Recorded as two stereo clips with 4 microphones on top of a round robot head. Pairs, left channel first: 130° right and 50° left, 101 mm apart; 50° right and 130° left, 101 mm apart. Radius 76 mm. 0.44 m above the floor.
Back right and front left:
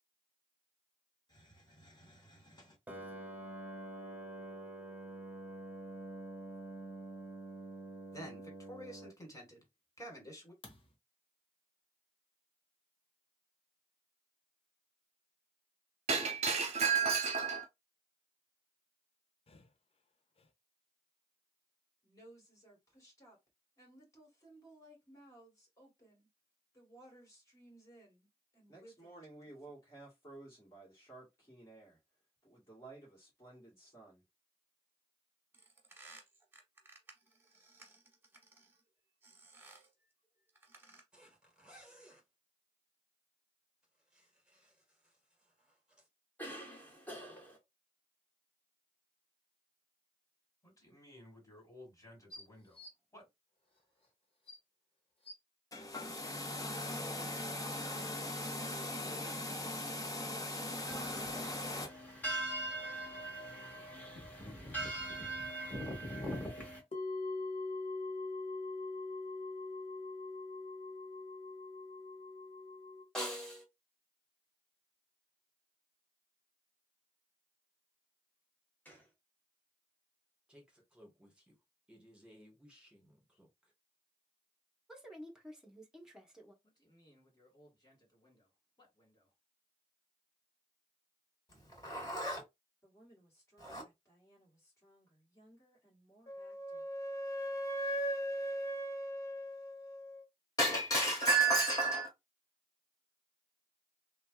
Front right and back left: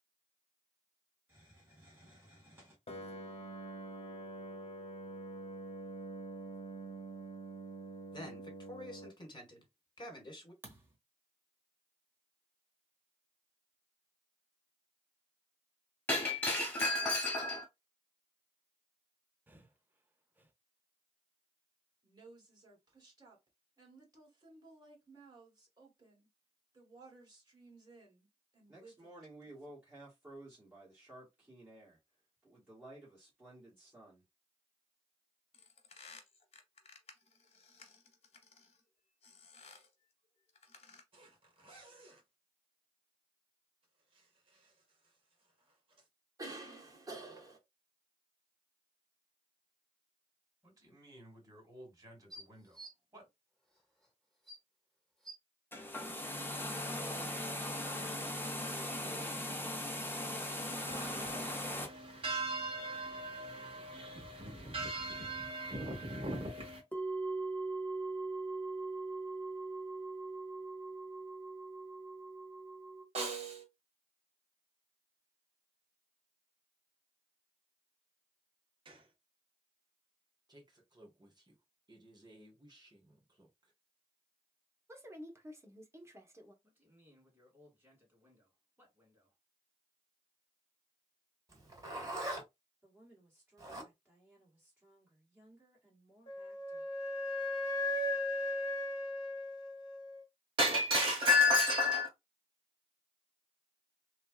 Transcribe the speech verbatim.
Then, victorious and contented, Cavendish would... Noses are pushed up, and little thimble-like mouths open. The water streams in, and next morning we awoke half frozen by the sharp, keen air, but with the light of a splendid sun. What do you mean with your old gent at the window? What? Take the cloak with you. It is a wishing cloak. Was there any person whose interest it was? What do you mean with your old gent at the window? What window? The woman was stronger. Diana was stronger, younger, and more active.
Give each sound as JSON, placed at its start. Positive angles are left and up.
{"t": 1.3, "sound": "a hiss", "azimuth_deg": -170, "distance_m": 2.0}
{"t": 2.9, "sound": "a piano", "azimuth_deg": -25, "distance_m": 0.8}
{"t": 8.1, "sound": "a man speaking", "azimuth_deg": -80, "distance_m": 1.6}
{"t": 10.6, "sound": "a thud", "azimuth_deg": -160, "distance_m": 1.1}
{"t": 16.1, "sound": "breaking glass", "azimuth_deg": 25, "distance_m": 0.8}
{"t": 19.5, "sound": "breathing", "azimuth_deg": -155, "distance_m": 0.5}
{"t": 22.0, "sound": "a woman speaking", "azimuth_deg": 175, "distance_m": 2.0}
{"t": 28.7, "sound": "a man speaking", "azimuth_deg": -170, "distance_m": 1.7}
{"t": 35.5, "sound": "a squeak", "azimuth_deg": -20, "distance_m": 0.8}
{"t": 41.1, "sound": "a zipper", "azimuth_deg": 130, "distance_m": 2.5}
{"t": 46.4, "sound": "a cough", "azimuth_deg": 165, "distance_m": 1.6}
{"t": 50.6, "sound": "a man speaking", "azimuth_deg": 180, "distance_m": 2.5}
{"t": 52.3, "sound": "dishes clattering", "azimuth_deg": -135, "distance_m": 1.2}
{"t": 55.7, "sound": "a hair dryer", "azimuth_deg": -105, "distance_m": 0.9}
{"t": 60.9, "sound": "a bell", "azimuth_deg": 155, "distance_m": 1.7}
{"t": 66.9, "sound": "a bell", "azimuth_deg": -125, "distance_m": 1.0}
{"t": 73.2, "sound": "a snare drum", "azimuth_deg": 145, "distance_m": 1.7}
{"t": 78.8, "sound": "a gunshot", "azimuth_deg": 160, "distance_m": 1.4}
{"t": 80.5, "sound": "a man speaking", "azimuth_deg": 125, "distance_m": 1.8}
{"t": 84.9, "sound": "a woman speaking", "azimuth_deg": 125, "distance_m": 1.0}
{"t": 86.6, "sound": "a man speaking", "azimuth_deg": -165, "distance_m": 2.5}
{"t": 91.5, "sound": "a zipper", "azimuth_deg": 180, "distance_m": 2.5}
{"t": 92.8, "sound": "a woman speaking", "azimuth_deg": -170, "distance_m": 1.7}
{"t": 96.3, "sound": "a flute", "azimuth_deg": -85, "distance_m": 1.5}
{"t": 100.6, "sound": "breaking glass", "azimuth_deg": 175, "distance_m": 2.0}